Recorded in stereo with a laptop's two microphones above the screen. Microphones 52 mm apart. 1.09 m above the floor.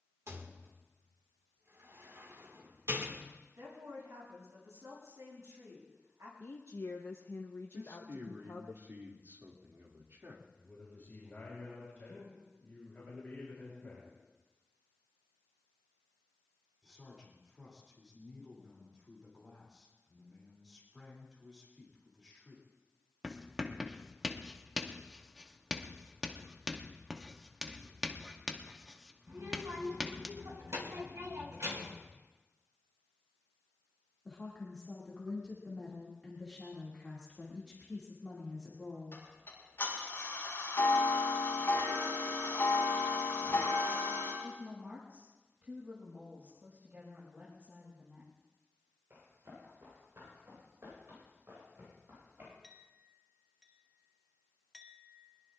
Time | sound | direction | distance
0.3 | a rattle | 60° right (ahead or behind) | 1.9 m
3.6 | a woman speaking | 80° right | 7.5 m
6.4 | a woman speaking | 55° left (ahead or behind) | 0.9 m
7.7 | a man speaking | 55° right (ahead or behind) | 2.5 m
10.6 | a man speaking | 30° left (ahead or behind) | 5 m
16.8 | a man speaking | 10° right (ahead or behind) | 3 m
23.2 | writing | 10° right (ahead or behind) | 0.8 m
29.3 | a child speaking | 70° right (ahead or behind) | 5.5 m
34.2 | a woman speaking | 15° left (ahead or behind) | 2.5 m
39.1 | ticking | 50° left (ahead or behind) | 5 m
44.4 | a woman speaking | 35° right (ahead or behind) | 7 m
49.1 | running footsteps | 45° right (ahead or behind) | 9 m
52.6 | a clink | 10° right (ahead or behind) | 0.9 m